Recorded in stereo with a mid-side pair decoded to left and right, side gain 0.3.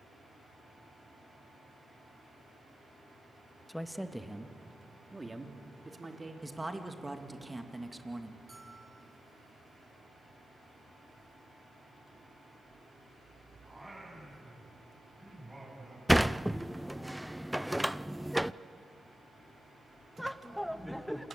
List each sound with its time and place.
3.7 s a man speaking: 15° left, 1.6 m; by 6.3 s 30° right, 4 m
6.4 s a man speaking: 15° right, 2.5 m
8.5 s a bell: 25° right, 9.5 m
13.6 s singing: 20° right, 10 m
16.1 s a sliding door: straight ahead, 0.6 m
20.2 s laughter: 10° left, 1.6 m